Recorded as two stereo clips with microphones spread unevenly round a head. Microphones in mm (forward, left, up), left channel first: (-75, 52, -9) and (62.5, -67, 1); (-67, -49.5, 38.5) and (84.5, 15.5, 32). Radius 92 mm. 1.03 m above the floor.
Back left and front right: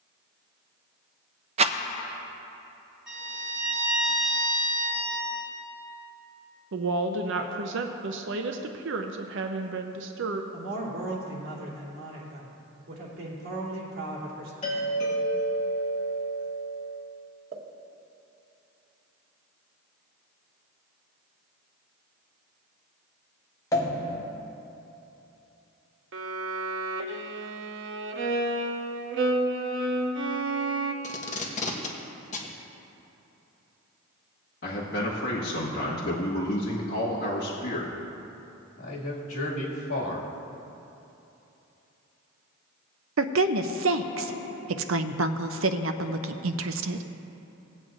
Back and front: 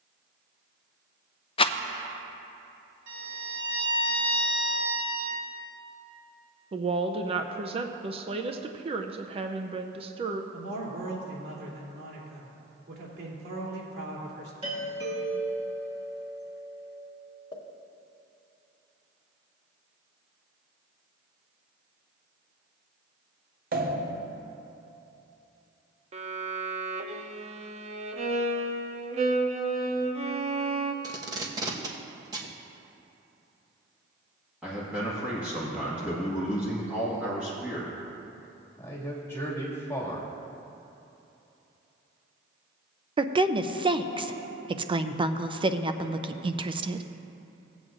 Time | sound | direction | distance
1.6 | a rattle | 100° right | 0.5 m
3.1 | a violin | 45° left | 3.5 m
6.7 | a woman speaking | 30° right | 0.6 m
10.5 | a man speaking | straight ahead | 3 m
14.6 | a doorbell | 85° left | 3.5 m
17.5 | a pop | 95° right | 1.3 m
23.7 | a pop | 65° left | 1.1 m
26.1 | a violin | 30° right | 0.7 m
31.0 | tape being pulled | 90° left | 1.1 m
34.6 | a man speaking | 105° left | 1.6 m
38.8 | a man speaking | 125° left | 2 m
43.2 | a woman speaking | 35° right | 0.6 m